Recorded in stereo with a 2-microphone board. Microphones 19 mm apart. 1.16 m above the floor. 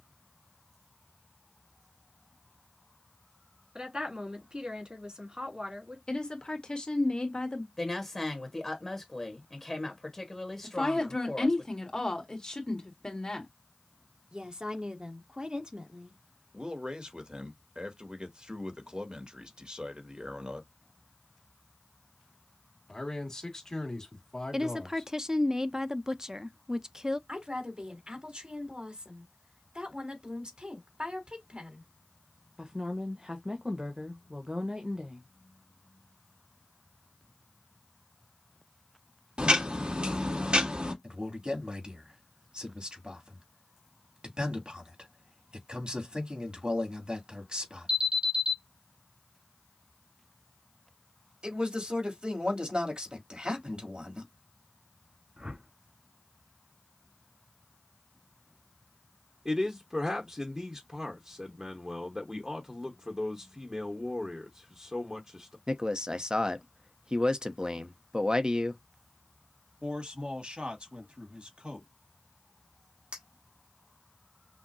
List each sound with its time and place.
3.8 s a woman speaking: 60° right (ahead or behind), 2.5 m
6.1 s a woman speaking: 60° left (ahead or behind), 1.4 m
7.8 s a woman speaking: 30° left (ahead or behind), 1.4 m
10.6 s a woman speaking: 45° left (ahead or behind), 1.8 m
14.3 s a woman speaking: 45° right (ahead or behind), 1.0 m
16.5 s a man speaking: 60° right (ahead or behind), 1.4 m
22.9 s a man speaking: 40° left (ahead or behind), 2.0 m
24.5 s a woman speaking: 25° right (ahead or behind), 0.6 m
27.3 s a woman speaking: 70° right (ahead or behind), 3 m
32.6 s a woman speaking: 60° right (ahead or behind), 1.0 m
39.4 s ticking: 80° right, 1.5 m
41.0 s a man speaking: 60° right (ahead or behind), 2.5 m
47.9 s an alarm: 70° right (ahead or behind), 2 m
51.4 s a man speaking: 65° right (ahead or behind), 2.5 m
55.4 s a whoosh: 75° right (ahead or behind), 3.5 m
59.5 s a man speaking: 20° right (ahead or behind), 1.0 m
65.7 s a man speaking: 40° right (ahead or behind), 0.7 m
69.8 s a man speaking: 65° right (ahead or behind), 1.6 m
73.1 s a clink: 80° right, 1.6 m